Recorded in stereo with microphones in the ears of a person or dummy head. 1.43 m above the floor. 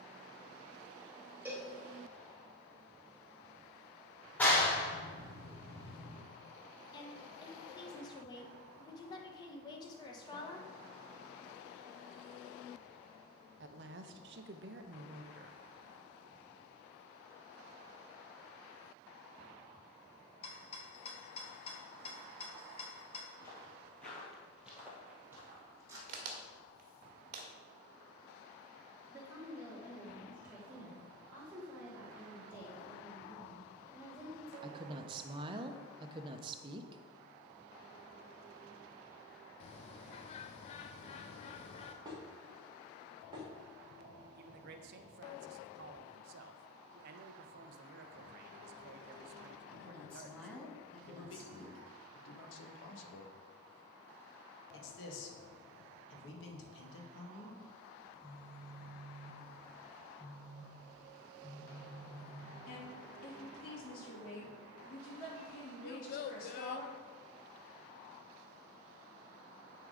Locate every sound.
1.4 s a cowbell: 5° right (ahead or behind), 0.9 m
4.4 s a clap: 5° left (ahead or behind), 1.6 m
6.9 s a woman speaking: 25° left (ahead or behind), 1.2 m
13.6 s a woman speaking: 60° right (ahead or behind), 0.7 m
20.4 s a rattle: 30° left (ahead or behind), 1.4 m
23.4 s footsteps: 15° left (ahead or behind), 1.7 m; by 26.0 s 20° right (ahead or behind), 2 m
26.1 s a crack: 45° right (ahead or behind), 1.3 m
29.1 s a woman speaking: 10° right (ahead or behind), 3 m
34.6 s a woman speaking: 25° right (ahead or behind), 0.7 m
39.6 s a bird: 35° left (ahead or behind), 0.7 m
42.0 s dishes clattering: 25° right (ahead or behind), 1.8 m
44.4 s a man speaking: 65° right (ahead or behind), 0.7 m
49.7 s a woman speaking: 5° left (ahead or behind), 2.5 m
51.1 s a man speaking: 75° left (ahead or behind), 1.4 m
54.7 s a man speaking: 70° left (ahead or behind), 1.8 m
58.0 s a phone buzzing: 15° left (ahead or behind), 2.5 m
62.7 s a woman speaking: 50° left (ahead or behind), 3.5 m
65.8 s a child speaking: 45° left (ahead or behind), 0.5 m